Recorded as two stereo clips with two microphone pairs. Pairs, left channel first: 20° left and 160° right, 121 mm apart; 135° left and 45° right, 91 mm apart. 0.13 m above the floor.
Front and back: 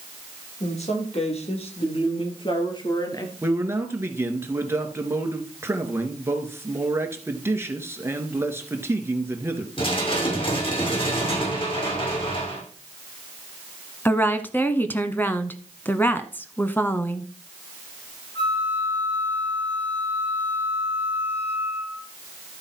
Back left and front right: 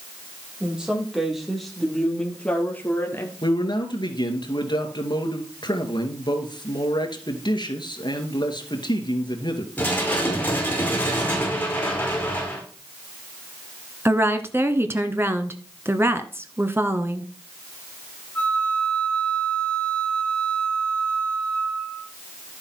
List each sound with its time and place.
0.6 s a woman speaking: 35° left, 4 m; by 3.3 s 80° left, 2.5 m
3.4 s a man speaking: 135° left, 2 m
9.8 s dishes clattering: 60° left, 5.5 m
14.1 s a woman speaking: 35° right, 1.1 m
18.4 s a flute: 55° left, 3.5 m